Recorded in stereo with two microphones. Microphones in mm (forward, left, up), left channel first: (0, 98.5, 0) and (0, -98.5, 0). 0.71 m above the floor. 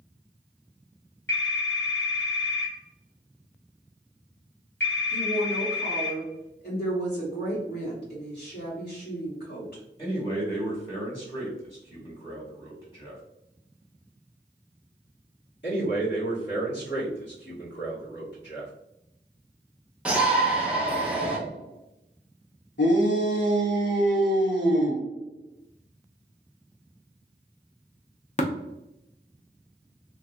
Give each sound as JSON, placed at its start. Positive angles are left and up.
{"t": 1.3, "sound": "a phone ringing", "side_deg": 75, "distance_m": 1.3}
{"t": 5.1, "sound": "a woman speaking", "side_deg": 55, "distance_m": 2.0}
{"t": 10.0, "sound": "a man speaking", "side_deg": 25, "distance_m": 1.6}
{"t": 15.6, "sound": "a man speaking", "side_deg": 60, "distance_m": 1.9}
{"t": 20.1, "sound": "a shout", "side_deg": -5, "distance_m": 0.8}
{"t": 22.8, "sound": "a shout", "side_deg": 65, "distance_m": 1.6}
{"t": 28.4, "sound": "tapping", "side_deg": 40, "distance_m": 0.6}